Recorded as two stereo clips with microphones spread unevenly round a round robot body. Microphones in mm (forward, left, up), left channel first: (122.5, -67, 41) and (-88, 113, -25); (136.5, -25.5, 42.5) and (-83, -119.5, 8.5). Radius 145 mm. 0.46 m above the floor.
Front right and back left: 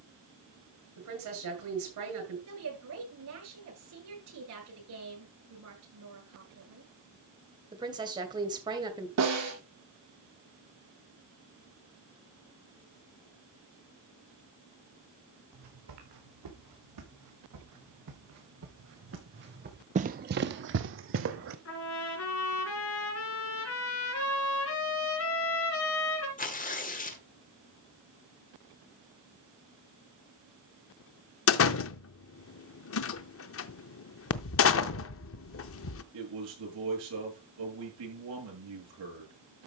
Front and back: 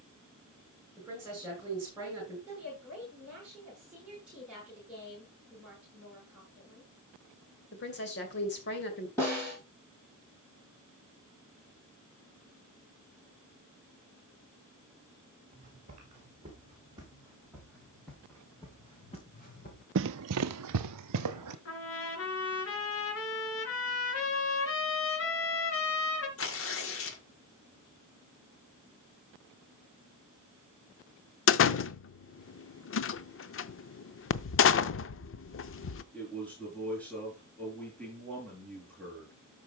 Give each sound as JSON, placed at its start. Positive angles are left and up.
{"t": 1.0, "sound": "a woman speaking", "azimuth_deg": 120, "distance_m": 8.0}
{"t": 2.5, "sound": "a woman speaking", "azimuth_deg": 115, "distance_m": 8.0}
{"t": 7.7, "sound": "a woman speaking", "azimuth_deg": 75, "distance_m": 2.5}
{"t": 9.2, "sound": "a snare drum", "azimuth_deg": 105, "distance_m": 6.5}
{"t": 15.5, "sound": "footsteps", "azimuth_deg": 140, "distance_m": 5.0}
{"t": 19.9, "sound": "running footsteps", "azimuth_deg": -150, "distance_m": 0.5}
{"t": 21.6, "sound": "a trumpet", "azimuth_deg": 0, "distance_m": 3.0}
{"t": 26.4, "sound": "tearing paper", "azimuth_deg": 25, "distance_m": 2.0}
{"t": 31.5, "sound": "a door slam", "azimuth_deg": 0, "distance_m": 0.7}
{"t": 36.1, "sound": "a man speaking", "azimuth_deg": 110, "distance_m": 6.5}